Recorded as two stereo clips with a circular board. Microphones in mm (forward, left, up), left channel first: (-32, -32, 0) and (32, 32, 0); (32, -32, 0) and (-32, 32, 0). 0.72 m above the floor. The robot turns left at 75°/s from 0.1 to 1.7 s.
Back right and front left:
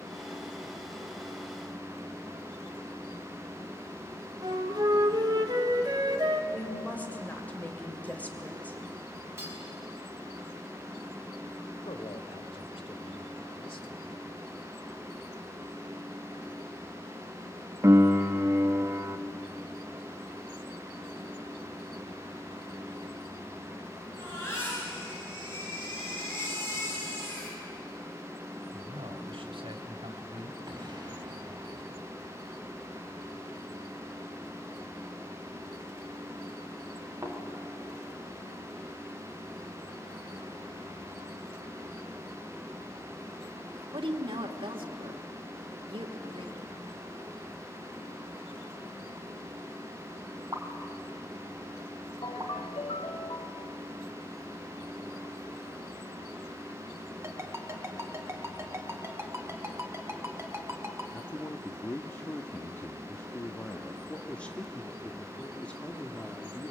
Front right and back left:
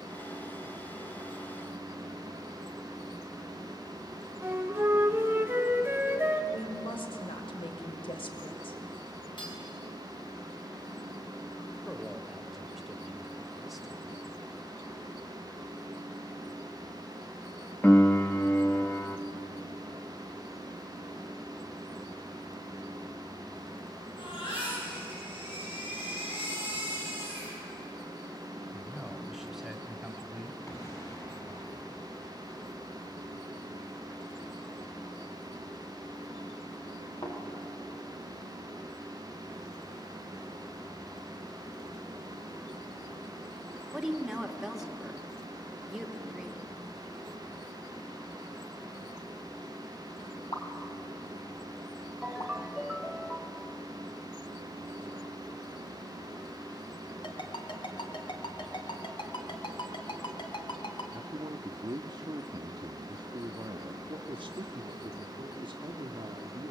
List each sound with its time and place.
4.4 s a flute: 75° left, 1.9 m
6.5 s a woman speaking: 60° right, 2.5 m
9.4 s hammering: 15° right, 7 m
11.8 s a man speaking: 135° right, 2.5 m
17.8 s a piano: 15° left, 1.1 m
24.2 s a baby crying: 70° right, 9.5 m
28.7 s a man speaking: 45° left, 2.5 m
30.7 s an explosion: 5° left, 6 m
37.2 s a thud: 25° right, 6.5 m
43.9 s a woman speaking: 50° left, 1.8 m
50.5 s a pop: 15° right, 3 m
52.2 s a ringtone: 140° right, 2.0 m
57.2 s a ringtone: 15° right, 2.5 m
61.1 s a man speaking: 165° left, 0.8 m
64.1 s a man speaking: 150° left, 1.2 m